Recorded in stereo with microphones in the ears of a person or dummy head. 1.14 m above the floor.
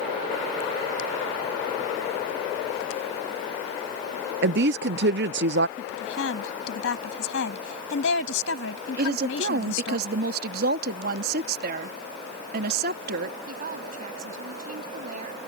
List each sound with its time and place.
4.4 s a woman speaking: 55° right (ahead or behind)
5.8 s a woman speaking: 85° left
9.0 s a woman speaking: 55° right (ahead or behind)
13.5 s a woman speaking: 50° right (ahead or behind)